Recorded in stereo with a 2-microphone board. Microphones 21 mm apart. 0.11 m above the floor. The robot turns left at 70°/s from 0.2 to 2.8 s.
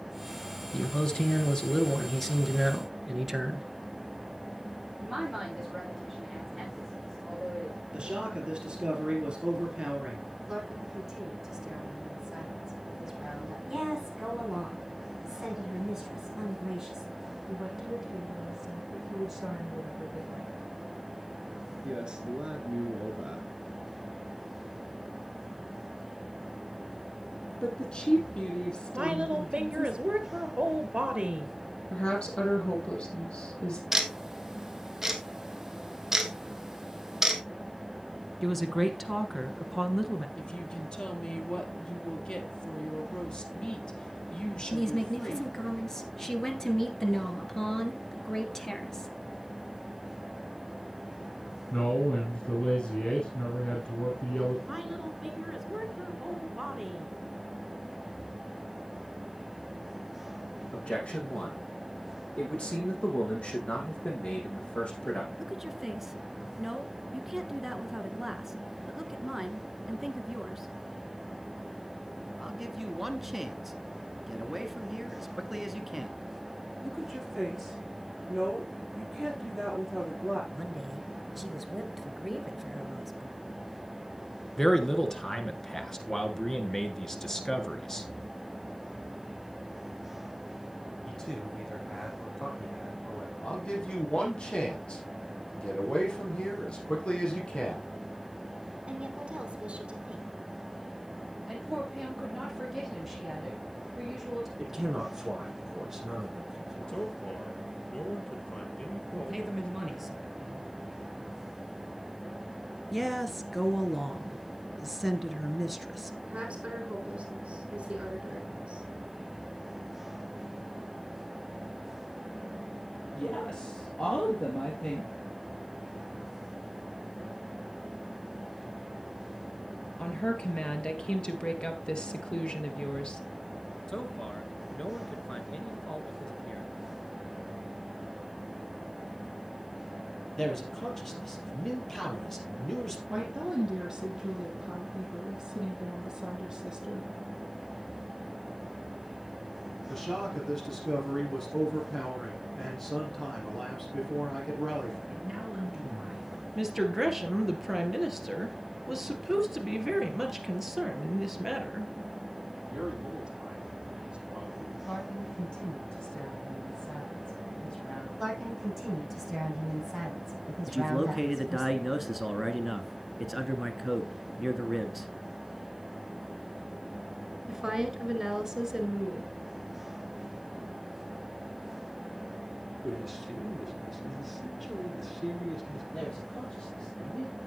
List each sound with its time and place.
0.7 s a man speaking: 125° left, 1.4 m; by 3.7 s 20° right, 1.4 m
5.0 s a woman speaking: 5° left (ahead or behind), 6 m
7.9 s a man speaking: 45° right (ahead or behind), 3 m
10.5 s a woman speaking: 20° right (ahead or behind), 5.5 m
13.7 s a woman speaking: 20° right (ahead or behind), 6.5 m
17.5 s a woman speaking: 5° right (ahead or behind), 6.5 m
21.8 s a man speaking: 40° right (ahead or behind), 1.3 m
27.6 s a woman speaking: 50° left (ahead or behind), 4 m
28.9 s a woman speaking: 50° right (ahead or behind), 1.7 m
31.9 s a woman speaking: 70° left (ahead or behind), 3.5 m
33.9 s ticking: 20° right (ahead or behind), 1.6 m
38.4 s a woman speaking: 10° left (ahead or behind), 1.2 m
40.4 s a woman speaking: 55° left (ahead or behind), 2.5 m
44.7 s a woman speaking: 20° left (ahead or behind), 2 m
51.7 s a man speaking: 50° left (ahead or behind), 4 m
54.7 s a woman speaking: 10° right (ahead or behind), 1.5 m
60.7 s a man speaking: 75° left (ahead or behind), 5 m
65.4 s a woman speaking: 10° right (ahead or behind), 1.1 m
72.4 s a man speaking: 5° right (ahead or behind), 1.1 m
76.8 s a woman speaking: centre (ahead or behind), 7 m
80.5 s a woman speaking: centre (ahead or behind), 1.4 m
84.6 s a man speaking: 25° left (ahead or behind), 1.5 m
91.1 s a man speaking: 25° left (ahead or behind), 4.5 m
93.4 s a man speaking: 55° left (ahead or behind), 4 m
98.9 s a woman speaking: 60° right (ahead or behind), 2.5 m
101.5 s a woman speaking: centre (ahead or behind), 6 m
104.6 s a man speaking: 10° right (ahead or behind), 5 m
106.9 s a man speaking: 50° left (ahead or behind), 2 m
109.1 s a man speaking: centre (ahead or behind), 2.5 m
112.9 s a woman speaking: centre (ahead or behind), 1.4 m
116.2 s a woman speaking: 70° right (ahead or behind), 4.5 m
123.2 s a woman speaking: 60° left (ahead or behind), 2.5 m
130.0 s a woman speaking: 55° left (ahead or behind), 1.8 m
133.9 s a man speaking: 40° left (ahead or behind), 1.3 m
140.4 s a man speaking: 20° left (ahead or behind), 3 m
143.1 s a woman speaking: 25° right (ahead or behind), 5 m
149.9 s a man speaking: 15° left (ahead or behind), 5.5 m
155.1 s a man speaking: 30° right (ahead or behind), 2.5 m
156.6 s a woman speaking: 10° right (ahead or behind), 2 m
162.7 s a man speaking: 45° right (ahead or behind), 4.5 m
164.8 s a woman speaking: 50° left (ahead or behind), 7.5 m
168.2 s a woman speaking: 5° left (ahead or behind), 7.5 m
170.7 s a man speaking: 5° right (ahead or behind), 1.1 m
177.5 s a woman speaking: 20° right (ahead or behind), 1.6 m
182.8 s a man speaking: 5° left (ahead or behind), 1.3 m
185.9 s a man speaking: 45° left (ahead or behind), 4.5 m